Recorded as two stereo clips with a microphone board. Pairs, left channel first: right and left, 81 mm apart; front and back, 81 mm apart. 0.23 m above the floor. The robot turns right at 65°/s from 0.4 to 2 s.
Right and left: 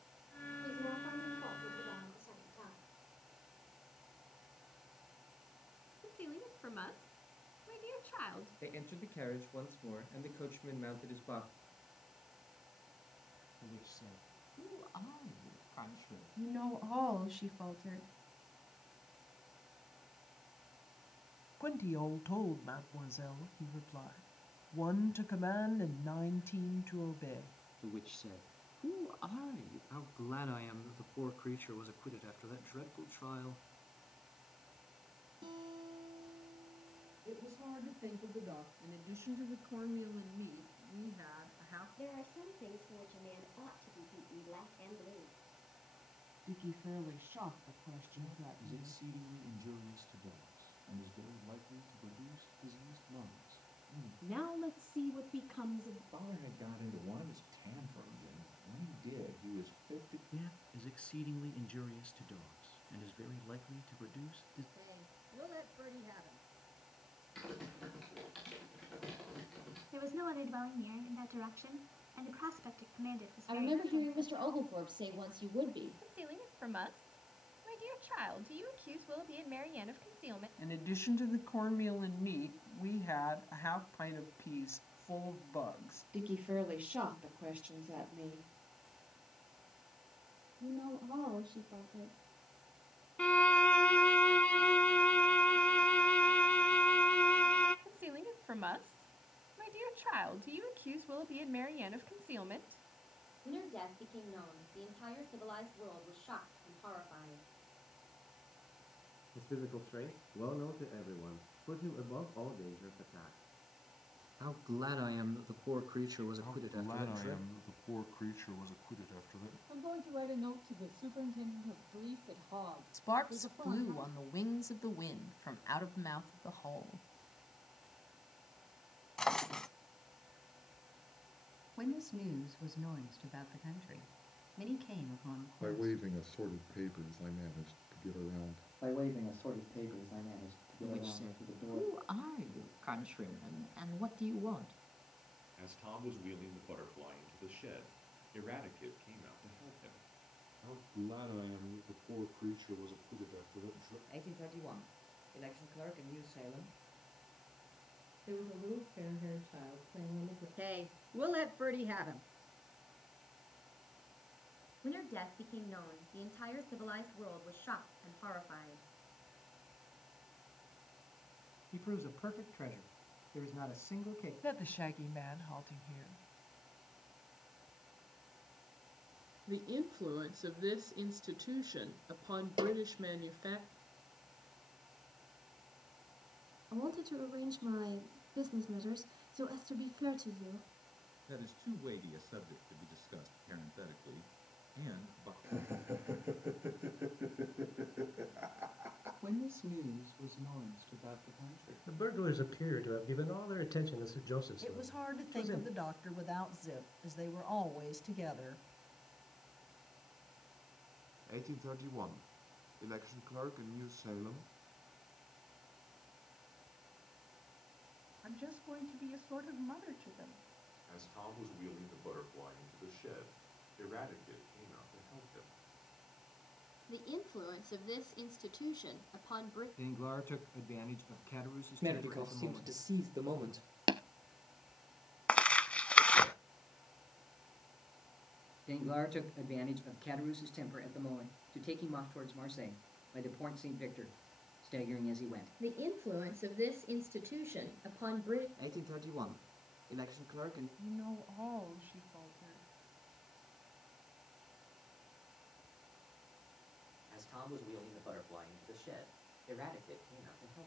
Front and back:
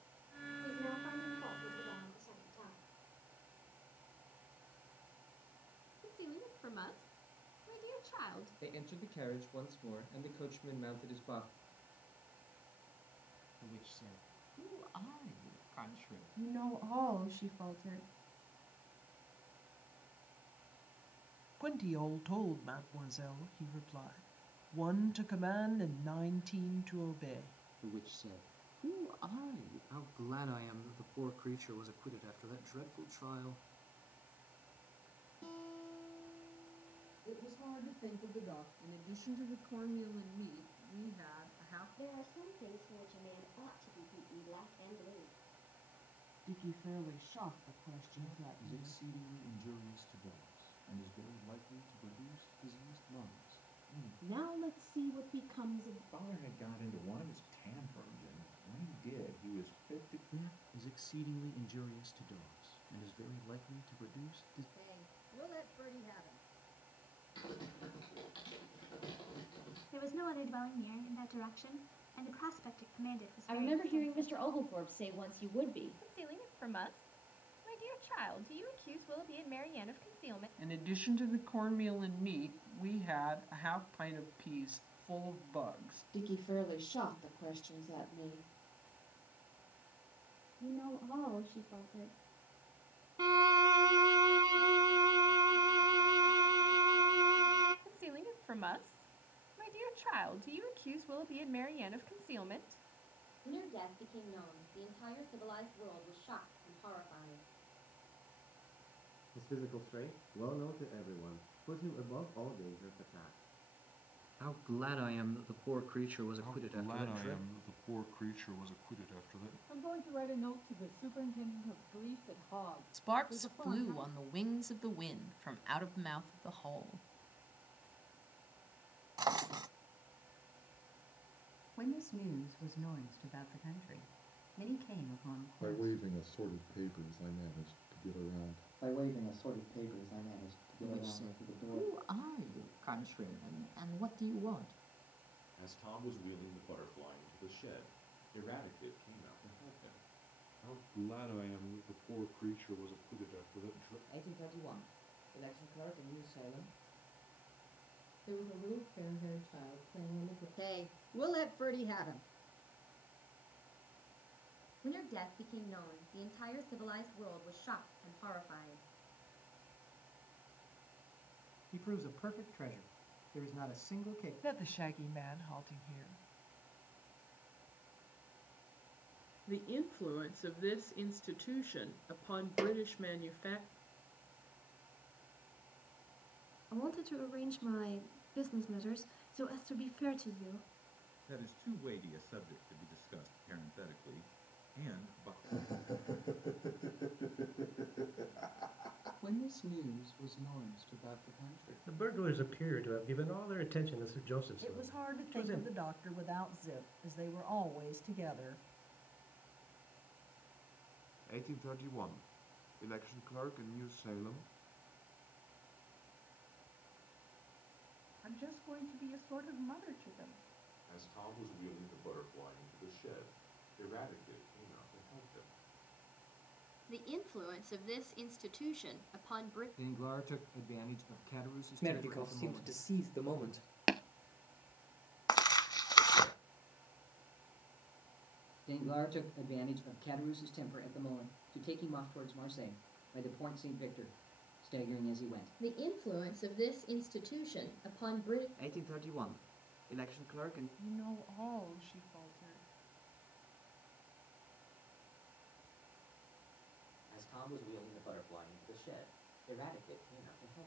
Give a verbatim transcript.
Bigla kang nagpaabot kailangan ko salita. Concealing it for months? My dear child. They entered the carriage once more, and the coachman mounted his buck. The witch said, "Who are you, country?" "You know all," she faltered. "Twenty all told, mademoiselle," he replied. "One to command and nineteen to obey." The witch said, "Who are you?" "How glad I am that the poor creature was acquitted after that dreadful trial." It was hard to think of the doctor. In addition to the cornmeal and meat, we had a half... There are some things to which a man ought to be beaten black and blue. Dickie fairly shocked the question threatened. Is exceedingly injurious to dogs, and is very likely to produce diseased lungs. Mm. Now let's see what becomes of... Father had got into one of his tantrums, and when he did, he was fit to... Death is exceedingly injurious to dogs, and is very likely to produce... Hey, we'll let Bertie have him. There was no other dwelling near in that direction, and the prospect it commanded was very I remember extensive. Hearing Mister Oglethorpe say once you would be. Concealing it from us? My dear child, do you accuse Willoughby and Marianne of concealment? In addition to the cornmeal and meat, we had a half pint of peas full of bugs. Dickie fairly shot the questions at me. "You know all," she faltered. Concealing it from us? My dear child, do you accuse Willoughby and Marianne of concealment? When their death became known, the entire civilized world was shocked and horrified. His physical strength, well known to everyone, put him above all danger of attack. How glad I am that the poor creature was acquitted after that. How glad I am that the poor creature was acquitted after that. I'm going to write a note to the superintendent of police at Hogg. Sparks flew on the wings of the wind from out of the mouth of the hole. When this news was noised about the country, many came upon By waving assorted papers, I managed to get around. By waving assorted papers, I managed to get Which around said, to the door. "Who are you, countryman, and what do you want?" As Tom was wheeling the butterfly into the shed, Eradicate came out to help him. How glad I am that the poor creature was acquitted after that trip. eighteen thirty-one. Election clerk in New Salem. There was a little fair-haired child playing on the ground. Hey, we'll let Bertie have him. When their death became known, the entire civilized world was shocked and horrified. He proves a perfect treasure. There is not a single case. Said the Shaggy Man, halting here. The influence of this institution upon British manufacturing. I wanted to arrange my business matters so as to be fair to you. That is too weighty a subject to be discussed parenthetically, and by... When this news was noised about the country, the burglars appeared to have given all their attention to Sir Joseph's. It was hard to think of the doctor without Zip, as they were always together. eighteen thirty-one. Election clerk in New Salem. I'm just going to be a sort of mother to them. As Tom was wheeling the butterfly into the shed, Eradicate came out to help him. The influence of this institution upon Britain. Danglars took advantage of Caderousse's temper. Merodikoff seemed to seize the moment. Danglars took advantage of Caderousse's temper at the moment to take him off towards Marseille by the Point Saint Victor, staggering as he went. The influence of this institution upon Britain. eighteen thirty-one. Election clerk and... You know all, she faltered. As Tom was wheeling the butterfly into the shed, Eradicate came out to help him.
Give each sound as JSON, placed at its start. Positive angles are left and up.
{"t": 0.6, "sound": "a woman speaking", "azimuth_deg": -115, "distance_m": 10.0}
{"t": 6.0, "sound": "a woman speaking", "azimuth_deg": -20, "distance_m": 2.0}
{"t": 8.6, "sound": "a man speaking", "azimuth_deg": -25, "distance_m": 3.5}
{"t": 13.6, "sound": "a man speaking", "azimuth_deg": -75, "distance_m": 2.5}
{"t": 16.4, "sound": "a woman speaking", "azimuth_deg": 175, "distance_m": 1.5}
{"t": 21.6, "sound": "a woman speaking", "azimuth_deg": -100, "distance_m": 1.1}
{"t": 27.8, "sound": "a man speaking", "azimuth_deg": -175, "distance_m": 1.9}
{"t": 29.9, "sound": "a man speaking", "azimuth_deg": -150, "distance_m": 1.6}
{"t": 35.4, "sound": "a guitar", "azimuth_deg": 75, "distance_m": 4.0}
{"t": 37.2, "sound": "a woman speaking", "azimuth_deg": 35, "distance_m": 5.5}
{"t": 38.8, "sound": "a woman speaking", "azimuth_deg": 140, "distance_m": 3.5}
{"t": 42.0, "sound": "a woman speaking", "azimuth_deg": -20, "distance_m": 5.5}
{"t": 46.5, "sound": "a woman speaking", "azimuth_deg": 140, "distance_m": 1.9}
{"t": 48.1, "sound": "a man speaking", "azimuth_deg": 45, "distance_m": 6.5}
{"t": 54.2, "sound": "a woman speaking", "azimuth_deg": 175, "distance_m": 2.5}
{"t": 56.1, "sound": "a man speaking", "azimuth_deg": 50, "distance_m": 5.0}
{"t": 60.3, "sound": "a man speaking", "azimuth_deg": -15, "distance_m": 2.0}
{"t": 64.8, "sound": "a woman speaking", "azimuth_deg": 45, "distance_m": 4.0}
{"t": 67.3, "sound": "typing on a keyboard", "azimuth_deg": -5, "distance_m": 8.5}
{"t": 69.9, "sound": "a woman speaking", "azimuth_deg": 40, "distance_m": 2.5}
{"t": 73.5, "sound": "a woman speaking", "azimuth_deg": 70, "distance_m": 5.5}
{"t": 76.0, "sound": "a woman speaking", "azimuth_deg": 40, "distance_m": 1.2}
{"t": 80.6, "sound": "a woman speaking", "azimuth_deg": -120, "distance_m": 1.4}
{"t": 86.1, "sound": "a woman speaking", "azimuth_deg": 15, "distance_m": 5.5}
{"t": 90.6, "sound": "a woman speaking", "azimuth_deg": 70, "distance_m": 5.5}
{"t": 93.2, "sound": "a violin", "azimuth_deg": -165, "distance_m": 1.0}
{"t": 97.8, "sound": "a woman speaking", "azimuth_deg": 135, "distance_m": 1.2}
{"t": 103.5, "sound": "a woman speaking", "azimuth_deg": -10, "distance_m": 8.0}
{"t": 109.3, "sound": "a man speaking", "azimuth_deg": -30, "distance_m": 2.0}
{"t": 114.4, "sound": "a man speaking", "azimuth_deg": 110, "distance_m": 2.5}
{"t": 116.4, "sound": "a man speaking", "azimuth_deg": -70, "distance_m": 1.2}
{"t": 119.7, "sound": "a man speaking", "azimuth_deg": 65, "distance_m": 7.0}
{"t": 122.9, "sound": "a woman speaking", "azimuth_deg": -85, "distance_m": 1.3}
{"t": 129.2, "sound": "a drawer", "azimuth_deg": -170, "distance_m": 0.5}
{"t": 131.8, "sound": "a woman speaking", "azimuth_deg": 5, "distance_m": 1.7}
{"t": 135.6, "sound": "a man speaking", "azimuth_deg": -5, "distance_m": 3.0}
{"t": 138.8, "sound": "a man speaking", "azimuth_deg": -20, "distance_m": 7.0}
{"t": 140.8, "sound": "a man speaking", "azimuth_deg": 165, "distance_m": 2.5}
{"t": 145.6, "sound": "a man speaking", "azimuth_deg": 15, "distance_m": 5.0}
{"t": 150.6, "sound": "a man speaking", "azimuth_deg": 65, "distance_m": 5.5}
{"t": 154.1, "sound": "a man speaking", "azimuth_deg": -5, "distance_m": 3.5}
{"t": 158.3, "sound": "a woman speaking", "azimuth_deg": 30, "distance_m": 4.5}
{"t": 160.6, "sound": "a woman speaking", "azimuth_deg": 20, "distance_m": 2.5}
{"t": 164.8, "sound": "a woman speaking", "azimuth_deg": -30, "distance_m": 3.5}
{"t": 171.7, "sound": "a man speaking", "azimuth_deg": -45, "distance_m": 2.0}
{"t": 174.4, "sound": "a woman speaking", "azimuth_deg": -40, "distance_m": 1.2}
{"t": 179.5, "sound": "a woman speaking", "azimuth_deg": 60, "distance_m": 2.5}
{"t": 182.6, "sound": "a snare drum", "azimuth_deg": 100, "distance_m": 3.0}
{"t": 186.7, "sound": "a woman speaking", "azimuth_deg": 75, "distance_m": 2.5}
{"t": 191.3, "sound": "a man speaking", "azimuth_deg": 125, "distance_m": 2.5}
{"t": 195.4, "sound": "laughter", "azimuth_deg": 30, "distance_m": 4.5}
{"t": 199.2, "sound": "a woman speaking", "azimuth_deg": 30, "distance_m": 6.0}
{"t": 201.9, "sound": "a man speaking", "azimuth_deg": -60, "distance_m": 2.5}
{"t": 204.6, "sound": "a woman speaking", "azimuth_deg": 180, "distance_m": 1.6}
{"t": 211.3, "sound": "a man speaking", "azimuth_deg": 55, "distance_m": 2.0}
{"t": 218.2, "sound": "a woman speaking", "azimuth_deg": 145, "distance_m": 1.4}
{"t": 220.9, "sound": "a man speaking", "azimuth_deg": -10, "distance_m": 9.0}
{"t": 226.9, "sound": "a woman speaking", "azimuth_deg": -85, "distance_m": 1.7}
{"t": 229.8, "sound": "a man speaking", "azimuth_deg": -35, "distance_m": 1.9}
{"t": 231.8, "sound": "a man speaking", "azimuth_deg": 50, "distance_m": 4.0}
{"t": 233.9, "sound": "tapping", "azimuth_deg": 90, "distance_m": 0.7}
{"t": 235.3, "sound": "tearing paper", "azimuth_deg": -15, "distance_m": 0.6}
{"t": 238.7, "sound": "a man speaking", "azimuth_deg": -5, "distance_m": 4.5}
{"t": 245.6, "sound": "a woman speaking", "azimuth_deg": 30, "distance_m": 4.0}
{"t": 248.6, "sound": "a man speaking", "azimuth_deg": 110, "distance_m": 3.0}
{"t": 250.8, "sound": "a woman speaking", "azimuth_deg": 75, "distance_m": 1.0}
{"t": 257.1, "sound": "a man speaking", "azimuth_deg": 5, "distance_m": 9.0}